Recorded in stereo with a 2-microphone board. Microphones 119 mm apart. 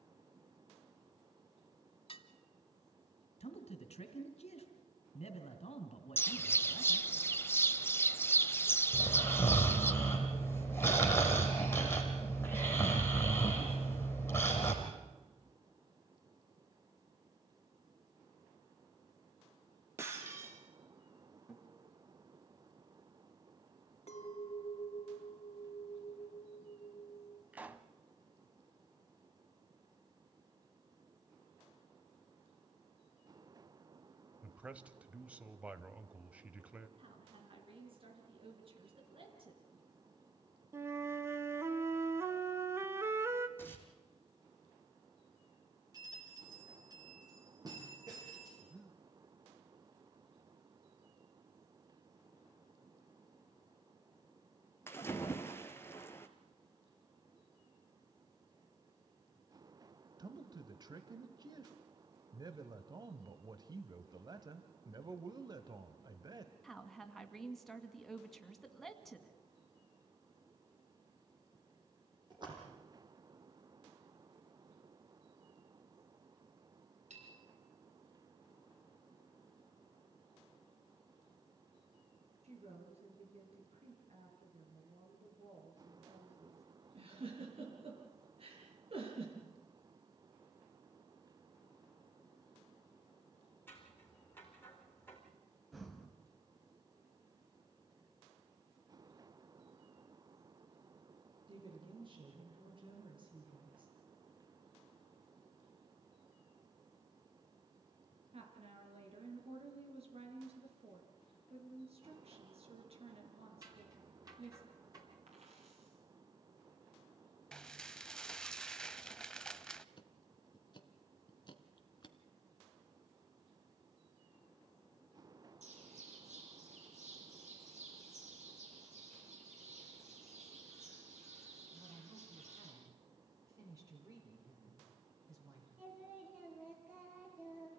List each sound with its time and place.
2.1 s dishes clattering: 50° left (ahead or behind), 1.3 m
3.4 s a man speaking: 65° left (ahead or behind), 2.5 m
6.2 s a bird: 20° left (ahead or behind), 0.6 m
8.9 s snoring: 20° left (ahead or behind), 4 m
20.0 s breaking glass: 20° right (ahead or behind), 3 m
21.5 s a guitar: 5° right (ahead or behind), 3.5 m
24.1 s a clink: 65° left (ahead or behind), 3 m
27.5 s a pop: 15° right (ahead or behind), 1.0 m
34.4 s a man speaking: 10° right (ahead or behind), 1.1 m
37.0 s a woman speaking: 50° right (ahead or behind), 4.5 m
40.7 s a flute: 20° right (ahead or behind), 1.1 m
43.6 s tearing paper: 20° left (ahead or behind), 1.9 m
45.9 s a bell: 30° right (ahead or behind), 6.5 m
48.6 s breathing: centre (ahead or behind), 1.5 m
54.9 s a splash: 20° left (ahead or behind), 1.6 m
60.2 s a man speaking: 35° right (ahead or behind), 1.3 m
66.6 s a woman speaking: centre (ahead or behind), 2 m
72.3 s a splash: 40° right (ahead or behind), 6 m
77.1 s a bell: 75° right (ahead or behind), 6 m
82.4 s a woman speaking: 65° right (ahead or behind), 5.5 m
87.0 s a giggle: 50° right (ahead or behind), 5 m
93.7 s scissors: 15° left (ahead or behind), 4 m
95.7 s breathing: centre (ahead or behind), 1.9 m
101.5 s a woman speaking: 40° right (ahead or behind), 5.5 m
108.3 s a woman speaking: 55° right (ahead or behind), 5 m
113.6 s scissors: 35° right (ahead or behind), 3 m
115.3 s a dropped coin: 65° right (ahead or behind), 5.5 m
117.5 s dishes clattering: 5° left (ahead or behind), 0.7 m
120.0 s ticking: 40° left (ahead or behind), 1.3 m
125.6 s a bird: 70° right (ahead or behind), 6.5 m
131.7 s a woman speaking: 25° right (ahead or behind), 6.5 m
135.8 s singing: 10° right (ahead or behind), 5 m